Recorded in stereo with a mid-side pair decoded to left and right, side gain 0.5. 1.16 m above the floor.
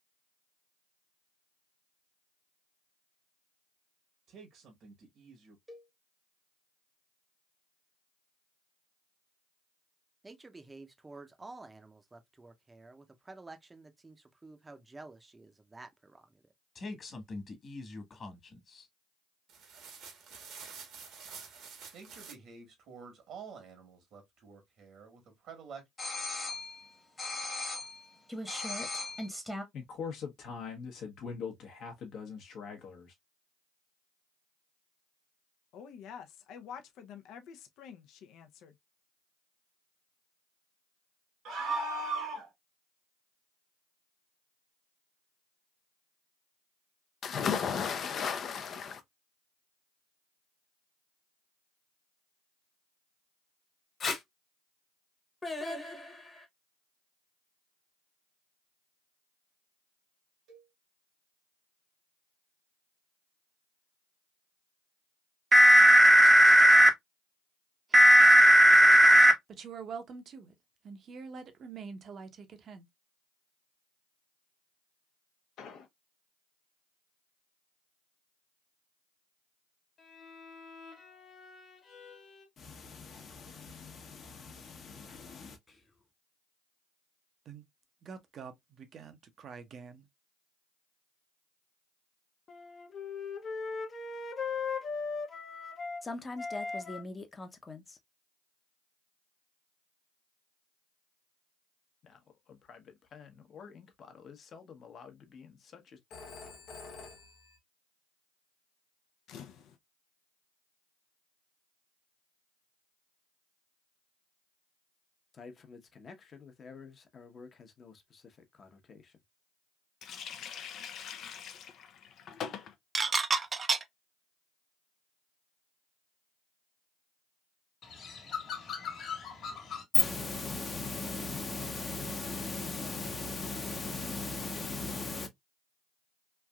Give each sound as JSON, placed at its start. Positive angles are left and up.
{"t": 4.3, "sound": "a man speaking", "azimuth_deg": -55, "distance_m": 1.1}
{"t": 5.7, "sound": "a cowbell", "azimuth_deg": -10, "distance_m": 0.9}
{"t": 10.2, "sound": "a man speaking", "azimuth_deg": -20, "distance_m": 0.7}
{"t": 16.8, "sound": "a man speaking", "azimuth_deg": 40, "distance_m": 1.6}
{"t": 19.5, "sound": "tearing paper", "azimuth_deg": -70, "distance_m": 1.2}
{"t": 21.9, "sound": "a man speaking", "azimuth_deg": -65, "distance_m": 1.4}
{"t": 26.0, "sound": "a doorbell", "azimuth_deg": 25, "distance_m": 1.2}
{"t": 28.3, "sound": "a woman speaking", "azimuth_deg": 0, "distance_m": 1.0}
{"t": 29.7, "sound": "a man speaking", "azimuth_deg": 55, "distance_m": 0.9}
{"t": 35.7, "sound": "a woman speaking", "azimuth_deg": 70, "distance_m": 0.6}
{"t": 41.5, "sound": "a scream", "azimuth_deg": -65, "distance_m": 1.7}
{"t": 47.2, "sound": "a splash", "azimuth_deg": 50, "distance_m": 0.5}
{"t": 54.0, "sound": "tape being pulled", "azimuth_deg": 45, "distance_m": 1.4}
{"t": 55.4, "sound": "singing", "azimuth_deg": 20, "distance_m": 1.0}
{"t": 60.5, "sound": "a cowbell", "azimuth_deg": -70, "distance_m": 1.6}
{"t": 65.5, "sound": "an alarm", "azimuth_deg": -25, "distance_m": 0.7}
{"t": 69.5, "sound": "a woman speaking", "azimuth_deg": -50, "distance_m": 0.8}
{"t": 75.6, "sound": "an explosion", "azimuth_deg": 65, "distance_m": 0.7}
{"t": 80.0, "sound": "a violin", "azimuth_deg": 45, "distance_m": 1.5}
{"t": 82.6, "sound": "ticking", "azimuth_deg": 50, "distance_m": 1.0}
{"t": 85.7, "sound": "whispering", "azimuth_deg": 35, "distance_m": 1.6}
{"t": 87.5, "sound": "a man speaking", "azimuth_deg": -55, "distance_m": 0.7}
{"t": 92.5, "sound": "a flute", "azimuth_deg": 35, "distance_m": 0.7}
{"t": 96.0, "sound": "a woman speaking", "azimuth_deg": 25, "distance_m": 0.8}
{"t": 102.0, "sound": "a man speaking", "azimuth_deg": 50, "distance_m": 0.9}
{"t": 106.1, "sound": "a phone ringing", "azimuth_deg": 70, "distance_m": 1.0}
{"t": 109.3, "sound": "a camera shutter", "azimuth_deg": 70, "distance_m": 0.6}
{"t": 115.3, "sound": "a man speaking", "azimuth_deg": 40, "distance_m": 0.9}
{"t": 120.0, "sound": "a running tap", "azimuth_deg": 60, "distance_m": 0.5}
{"t": 123.0, "sound": "dishes clattering", "azimuth_deg": -30, "distance_m": 0.5}
{"t": 127.8, "sound": "a bird", "azimuth_deg": 55, "distance_m": 1.3}
{"t": 129.9, "sound": "a hiss", "azimuth_deg": 30, "distance_m": 0.8}